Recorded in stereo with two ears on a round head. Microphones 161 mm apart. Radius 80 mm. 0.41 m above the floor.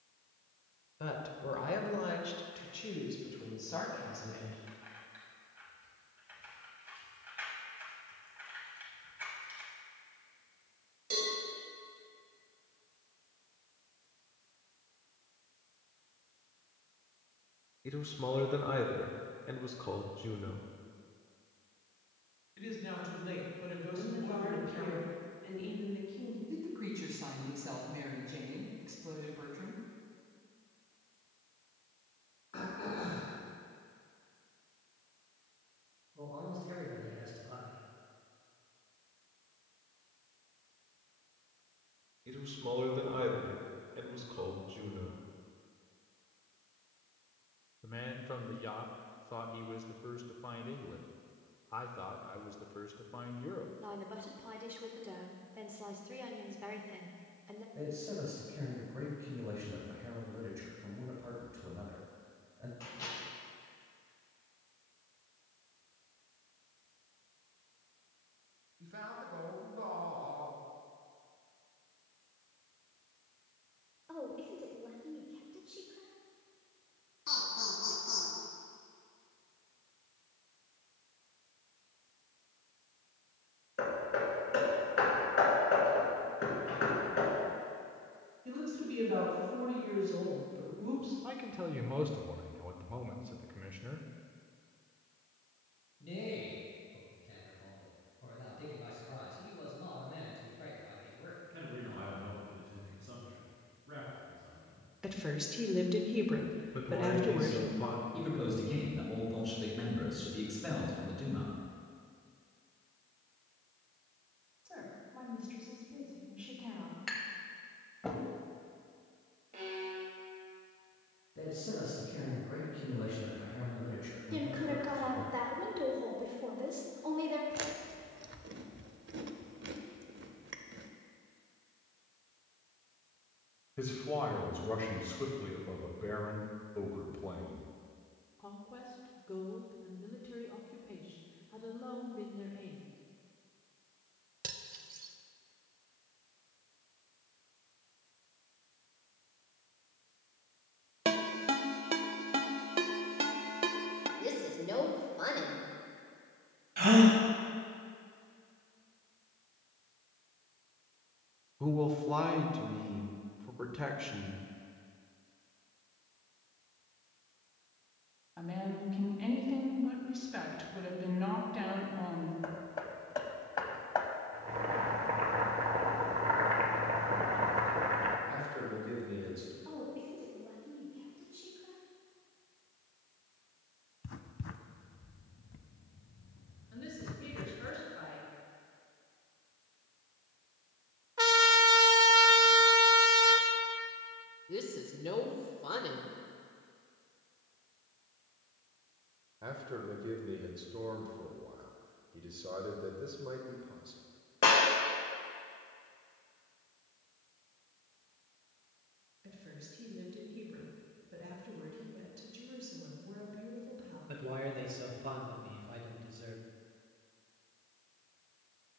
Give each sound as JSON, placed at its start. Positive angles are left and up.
{"t": 1.0, "sound": "a woman speaking", "side_deg": 50, "distance_m": 1.3}
{"t": 4.7, "sound": "keys jangling", "side_deg": -10, "distance_m": 1.5}
{"t": 11.1, "sound": "a cowbell", "side_deg": -55, "distance_m": 4.0}
{"t": 17.9, "sound": "a man speaking", "side_deg": 15, "distance_m": 0.7}
{"t": 22.6, "sound": "a woman speaking", "side_deg": 60, "distance_m": 3.5}
{"t": 23.9, "sound": "a woman speaking", "side_deg": 50, "distance_m": 3.0}
{"t": 26.5, "sound": "a woman speaking", "side_deg": -20, "distance_m": 2.5}
{"t": 32.5, "sound": "throat clearing", "side_deg": 35, "distance_m": 4.0}
{"t": 36.1, "sound": "a man speaking", "side_deg": -30, "distance_m": 3.0}
{"t": 42.3, "sound": "a man speaking", "side_deg": -40, "distance_m": 1.4}
{"t": 47.8, "sound": "a man speaking", "side_deg": 20, "distance_m": 0.8}
{"t": 53.8, "sound": "a woman speaking", "side_deg": -10, "distance_m": 1.1}
{"t": 57.8, "sound": "a man speaking", "side_deg": -20, "distance_m": 3.5}
{"t": 62.8, "sound": "a microwave", "side_deg": 20, "distance_m": 4.0}
{"t": 68.8, "sound": "a man speaking", "side_deg": -65, "distance_m": 1.9}
{"t": 74.1, "sound": "a woman speaking", "side_deg": -5, "distance_m": 1.1}
{"t": 77.3, "sound": "laughter", "side_deg": 60, "distance_m": 3.0}
{"t": 83.8, "sound": "hammering", "side_deg": 70, "distance_m": 3.5}
{"t": 88.5, "sound": "a woman speaking", "side_deg": -45, "distance_m": 3.5}
{"t": 91.2, "sound": "a man speaking", "side_deg": -10, "distance_m": 0.9}
{"t": 96.0, "sound": "a man speaking", "side_deg": 45, "distance_m": 4.0}
{"t": 101.5, "sound": "a man speaking", "side_deg": -75, "distance_m": 3.0}
{"t": 105.0, "sound": "a woman speaking", "side_deg": -5, "distance_m": 1.1}
{"t": 106.7, "sound": "a man speaking", "side_deg": 25, "distance_m": 1.1}
{"t": 108.1, "sound": "a man speaking", "side_deg": 0, "distance_m": 4.0}
{"t": 114.7, "sound": "a woman speaking", "side_deg": -5, "distance_m": 3.0}
{"t": 117.1, "sound": "tapping", "side_deg": 0, "distance_m": 1.6}
{"t": 119.5, "sound": "a violin", "side_deg": -45, "distance_m": 1.3}
{"t": 121.3, "sound": "a man speaking", "side_deg": 75, "distance_m": 3.5}
{"t": 124.3, "sound": "a woman speaking", "side_deg": -25, "distance_m": 1.4}
{"t": 127.5, "sound": "chewing", "side_deg": -65, "distance_m": 0.6}
{"t": 133.8, "sound": "a man speaking", "side_deg": 15, "distance_m": 1.7}
{"t": 138.4, "sound": "a woman speaking", "side_deg": 15, "distance_m": 1.1}
{"t": 144.4, "sound": "cutlery clinking", "side_deg": -50, "distance_m": 0.6}
{"t": 151.1, "sound": "a ringtone", "side_deg": -35, "distance_m": 0.6}
{"t": 154.2, "sound": "a woman speaking", "side_deg": 25, "distance_m": 1.7}
{"t": 156.8, "sound": "a gasp", "side_deg": -55, "distance_m": 1.5}
{"t": 161.6, "sound": "a man speaking", "side_deg": -5, "distance_m": 1.0}
{"t": 168.4, "sound": "a woman speaking", "side_deg": 0, "distance_m": 2.5}
{"t": 172.4, "sound": "hammering", "side_deg": 25, "distance_m": 0.9}
{"t": 174.3, "sound": "boiling", "side_deg": -35, "distance_m": 1.0}
{"t": 178.3, "sound": "a man speaking", "side_deg": -55, "distance_m": 2.5}
{"t": 179.7, "sound": "a woman speaking", "side_deg": -15, "distance_m": 2.0}
{"t": 184.0, "sound": "writing", "side_deg": 75, "distance_m": 0.6}
{"t": 186.7, "sound": "a woman speaking", "side_deg": 75, "distance_m": 3.5}
{"t": 191.2, "sound": "a trumpet", "side_deg": -20, "distance_m": 0.8}
{"t": 194.5, "sound": "a woman speaking", "side_deg": 30, "distance_m": 1.0}
{"t": 199.4, "sound": "a man speaking", "side_deg": -25, "distance_m": 1.1}
{"t": 204.4, "sound": "breaking glass", "side_deg": 35, "distance_m": 4.0}
{"t": 209.2, "sound": "a woman speaking", "side_deg": -65, "distance_m": 2.5}
{"t": 214.1, "sound": "a man speaking", "side_deg": -50, "distance_m": 1.4}